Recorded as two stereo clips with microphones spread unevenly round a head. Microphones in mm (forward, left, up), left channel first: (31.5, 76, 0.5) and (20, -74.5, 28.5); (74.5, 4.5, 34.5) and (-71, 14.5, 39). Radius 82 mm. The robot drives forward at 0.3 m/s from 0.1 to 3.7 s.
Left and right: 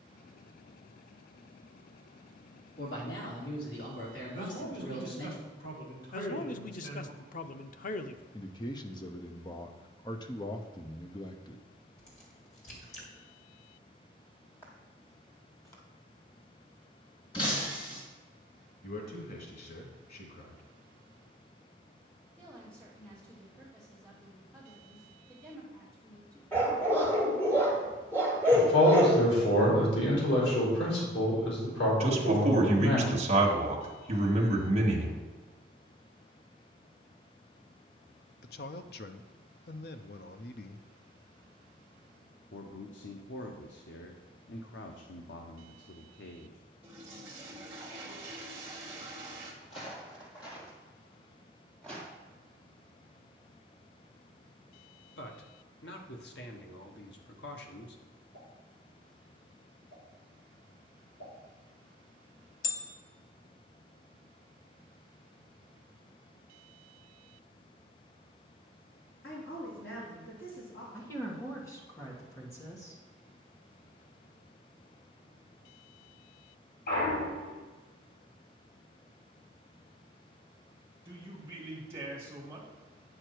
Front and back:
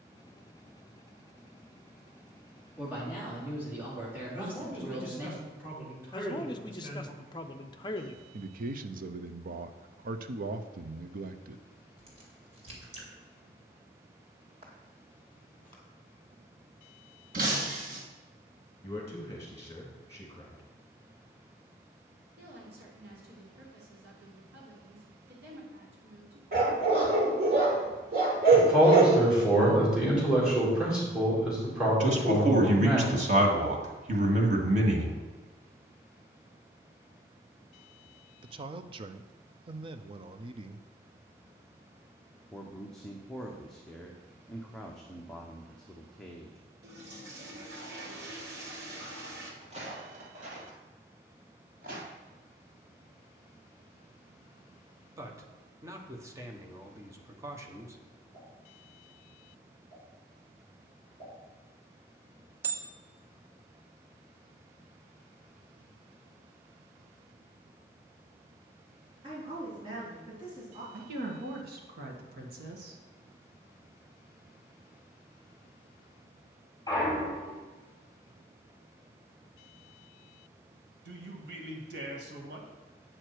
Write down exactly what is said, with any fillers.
Or by now, news of the offer of As therapeutics in long as we Israel discuss may. the problem As long entirely as we discuss and the problem entirely. Indications of it in Bach are too often neglected. You are too hasty, sir, she cried. Still uncertain as to the purposes of the Republicans, the Democrats moved to... It follows, therefore, that the intellectual principle is the proper Just before he reached the sidewalk, he remembered Minnie. The child drank and then went on eating. Poor Boots seemed horribly scared and crouched in the bottom of his little cage. But, notwithstanding all these precautions, I am always manly, but this is awful. I hear a horse, cried the princess. Do you really dare so much?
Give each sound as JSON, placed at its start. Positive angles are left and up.
{"t": 2.8, "sound": "a man speaking", "azimuth_deg": 95, "distance_m": 3.5}
{"t": 4.3, "sound": "a man speaking", "azimuth_deg": 100, "distance_m": 4.5}
{"t": 6.1, "sound": "a man speaking", "azimuth_deg": 55, "distance_m": 0.6}
{"t": 8.3, "sound": "a man speaking", "azimuth_deg": 150, "distance_m": 0.7}
{"t": 12.0, "sound": "a crack", "azimuth_deg": 135, "distance_m": 2.0}
{"t": 14.6, "sound": "footsteps", "azimuth_deg": 165, "distance_m": 2.0}
{"t": 17.3, "sound": "breaking glass", "azimuth_deg": 150, "distance_m": 3.0}
{"t": 18.8, "sound": "a man speaking", "azimuth_deg": 65, "distance_m": 3.0}
{"t": 22.4, "sound": "a woman speaking", "azimuth_deg": 170, "distance_m": 3.0}
{"t": 26.5, "sound": "a dog barking", "azimuth_deg": 170, "distance_m": 1.9}
{"t": 28.5, "sound": "a man speaking", "azimuth_deg": 90, "distance_m": 5.0}
{"t": 32.0, "sound": "a man speaking", "azimuth_deg": -140, "distance_m": 1.6}
{"t": 38.4, "sound": "a man speaking", "azimuth_deg": 120, "distance_m": 0.6}
{"t": 42.5, "sound": "a man speaking", "azimuth_deg": 85, "distance_m": 0.8}
{"t": 46.8, "sound": "a toilet flushing", "azimuth_deg": -170, "distance_m": 2.0}
{"t": 49.6, "sound": "footsteps", "azimuth_deg": 140, "distance_m": 2.5}
{"t": 55.2, "sound": "a man speaking", "azimuth_deg": 105, "distance_m": 1.3}
{"t": 58.3, "sound": "a pop", "azimuth_deg": 105, "distance_m": 4.5}
{"t": 62.6, "sound": "a bell", "azimuth_deg": 105, "distance_m": 0.8}
{"t": 69.2, "sound": "a woman speaking", "azimuth_deg": 115, "distance_m": 4.0}
{"t": 70.9, "sound": "a woman speaking", "azimuth_deg": 160, "distance_m": 1.8}
{"t": 76.9, "sound": "a clunk", "azimuth_deg": 65, "distance_m": 5.0}
{"t": 81.0, "sound": "a man speaking", "azimuth_deg": -170, "distance_m": 2.5}